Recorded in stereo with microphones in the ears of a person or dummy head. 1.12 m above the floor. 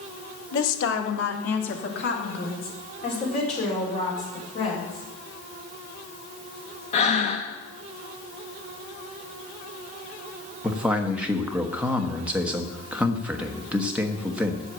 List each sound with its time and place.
0.5 s a woman speaking: 70° left (ahead or behind), 1.6 m; by 5.0 s 35° left (ahead or behind), 5.5 m
6.9 s breathing: 35° left (ahead or behind), 1.2 m
10.6 s a man speaking: 5° right (ahead or behind), 1.2 m